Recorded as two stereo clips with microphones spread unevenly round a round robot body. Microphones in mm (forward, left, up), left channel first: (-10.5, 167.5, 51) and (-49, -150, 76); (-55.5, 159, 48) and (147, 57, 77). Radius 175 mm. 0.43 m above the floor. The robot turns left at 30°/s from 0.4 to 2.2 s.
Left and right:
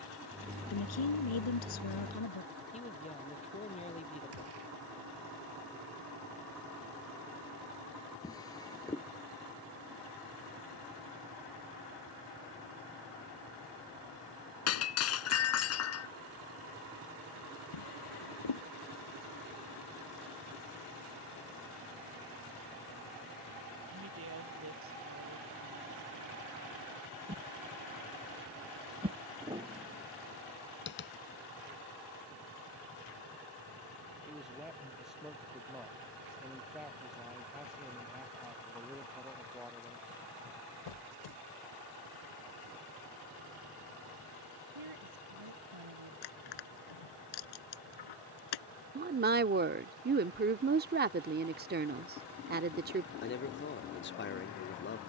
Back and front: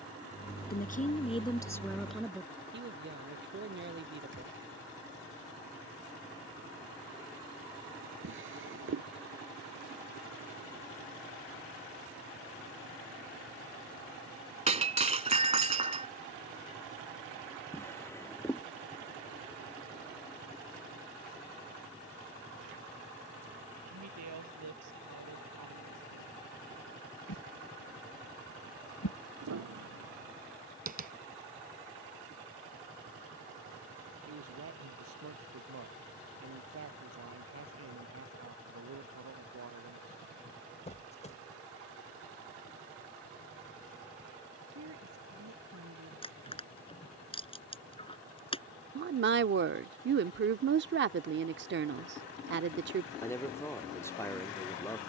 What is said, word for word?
Then the king made them to swear upon a book. He was young, which will merely be the book. Meteo's lips parted almost. He was wet and besmirched with mud, and in fact was lying half in and half out with a little puddle of water in it. Here is five hundred. On my word, you improve most rapidly in externals, added the trooper. I never thought of inspiring her with love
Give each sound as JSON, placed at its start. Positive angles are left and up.
{"t": 0.7, "sound": "a woman speaking", "azimuth_deg": 105}
{"t": 2.7, "sound": "a man speaking", "azimuth_deg": 10}
{"t": 4.3, "sound": "a gunshot", "azimuth_deg": -85}
{"t": 8.2, "sound": "a drawer", "azimuth_deg": 5}
{"t": 14.7, "sound": "breaking glass", "azimuth_deg": 35}
{"t": 17.7, "sound": "a drawer", "azimuth_deg": 75}
{"t": 23.9, "sound": "a woman speaking", "azimuth_deg": -45}
{"t": 27.3, "sound": "a whoosh", "azimuth_deg": -170}
{"t": 29.4, "sound": "a piano", "azimuth_deg": -20}
{"t": 30.9, "sound": "tapping", "azimuth_deg": 25}
{"t": 34.2, "sound": "a man speaking", "azimuth_deg": -10}
{"t": 40.9, "sound": "a squeak", "azimuth_deg": 90}
{"t": 44.8, "sound": "a woman speaking", "azimuth_deg": -70}
{"t": 46.2, "sound": "crushing", "azimuth_deg": 85}
{"t": 49.0, "sound": "a woman speaking", "azimuth_deg": -45}
{"t": 53.2, "sound": "a man speaking", "azimuth_deg": 90}